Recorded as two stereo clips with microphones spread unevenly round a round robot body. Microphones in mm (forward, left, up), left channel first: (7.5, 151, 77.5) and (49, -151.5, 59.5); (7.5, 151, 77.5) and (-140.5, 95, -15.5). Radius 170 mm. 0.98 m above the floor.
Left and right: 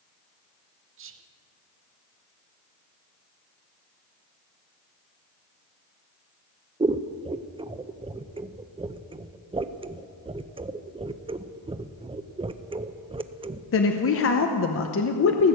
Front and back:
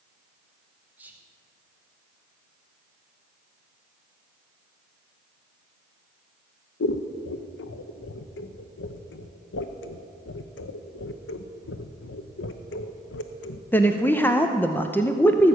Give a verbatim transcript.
Then if we had the mutton, it would be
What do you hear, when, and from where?
1.0 s whispering: 115° right, 1.0 m
6.8 s scissors: 15° right, 0.5 m
13.7 s a woman speaking: 130° left, 0.8 m